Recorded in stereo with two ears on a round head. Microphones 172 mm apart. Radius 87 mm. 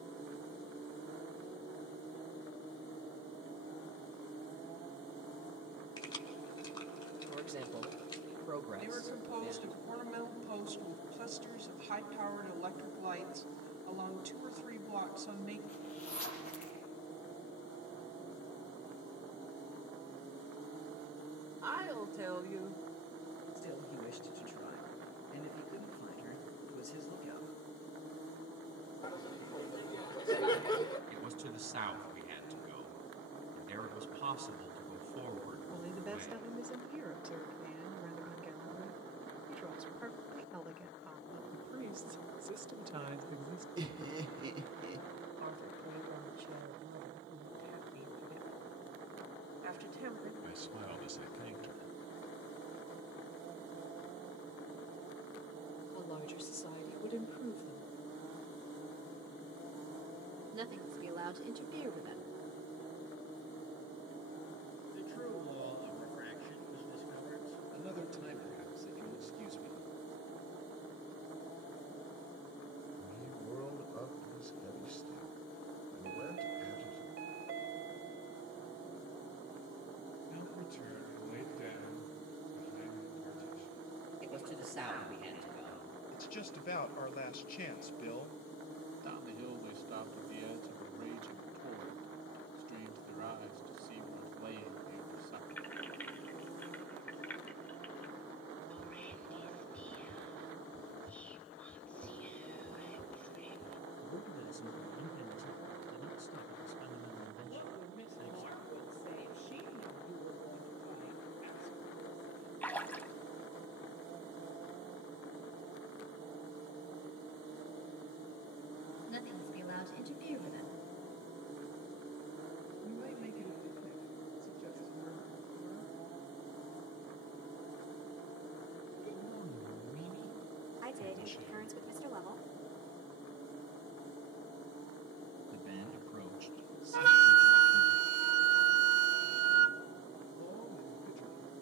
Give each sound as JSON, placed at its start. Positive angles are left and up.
{"t": 6.0, "sound": "keys jangling", "side_deg": 25, "distance_m": 1.3}
{"t": 7.3, "sound": "a man speaking", "side_deg": -30, "distance_m": 1.3}
{"t": 8.8, "sound": "a woman speaking", "side_deg": -40, "distance_m": 3.0}
{"t": 15.7, "sound": "a zipper", "side_deg": 40, "distance_m": 6.5}
{"t": 21.6, "sound": "a woman speaking", "side_deg": -15, "distance_m": 1.0}
{"t": 23.6, "sound": "a man speaking", "side_deg": 50, "distance_m": 4.5}
{"t": 29.0, "sound": "laughter", "side_deg": 20, "distance_m": 0.8}
{"t": 31.1, "sound": "a man speaking", "side_deg": -35, "distance_m": 4.0}
{"t": 35.7, "sound": "a woman speaking", "side_deg": -5, "distance_m": 0.9}
{"t": 41.5, "sound": "a woman speaking", "side_deg": -30, "distance_m": 1.1}
{"t": 43.8, "sound": "laughter", "side_deg": -25, "distance_m": 1.1}
{"t": 45.4, "sound": "a woman speaking", "side_deg": -55, "distance_m": 2.5}
{"t": 50.4, "sound": "a man speaking", "side_deg": -30, "distance_m": 2.0}
{"t": 55.9, "sound": "a woman speaking", "side_deg": 30, "distance_m": 1.5}
{"t": 60.5, "sound": "a woman speaking", "side_deg": -25, "distance_m": 0.8}
{"t": 64.9, "sound": "a man speaking", "side_deg": 75, "distance_m": 5.5}
{"t": 67.7, "sound": "a man speaking", "side_deg": 0, "distance_m": 7.5}
{"t": 73.0, "sound": "a man speaking", "side_deg": 5, "distance_m": 2.0}
{"t": 76.0, "sound": "a chime", "side_deg": -70, "distance_m": 1.4}
{"t": 80.3, "sound": "a man speaking", "side_deg": 50, "distance_m": 9.5}
{"t": 84.2, "sound": "a man speaking", "side_deg": -5, "distance_m": 10.0}
{"t": 86.1, "sound": "a man speaking", "side_deg": 50, "distance_m": 1.4}
{"t": 89.0, "sound": "a man speaking", "side_deg": -50, "distance_m": 2.0}
{"t": 95.5, "sound": "keys jangling", "side_deg": 10, "distance_m": 1.0}
{"t": 98.7, "sound": "whispering", "side_deg": 5, "distance_m": 1.4}
{"t": 104.0, "sound": "a man speaking", "side_deg": 70, "distance_m": 4.0}
{"t": 107.4, "sound": "a woman speaking", "side_deg": 35, "distance_m": 8.5}
{"t": 112.6, "sound": "a splash", "side_deg": 10, "distance_m": 1.1}
{"t": 119.1, "sound": "a woman speaking", "side_deg": 55, "distance_m": 3.0}
{"t": 122.8, "sound": "a woman speaking", "side_deg": 0, "distance_m": 5.5}
{"t": 129.0, "sound": "a man speaking", "side_deg": 45, "distance_m": 2.0}
{"t": 130.8, "sound": "a woman speaking", "side_deg": -20, "distance_m": 1.3}
{"t": 135.5, "sound": "a man speaking", "side_deg": -65, "distance_m": 2.5}
{"t": 136.9, "sound": "a flute", "side_deg": -75, "distance_m": 0.7}
{"t": 140.3, "sound": "a man speaking", "side_deg": 65, "distance_m": 2.5}